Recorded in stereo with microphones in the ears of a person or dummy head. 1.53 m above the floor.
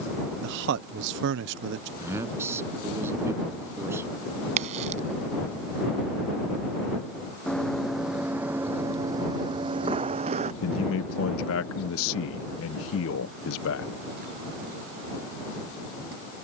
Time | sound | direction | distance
0.4 | a man speaking | 70° right (ahead or behind) | ?
2.0 | a man speaking | 15° right (ahead or behind) | ?
4.6 | a crack | 40° right (ahead or behind) | ?
7.5 | running footsteps | 5° left (ahead or behind) | ?
10.6 | a man speaking | 80° left | ?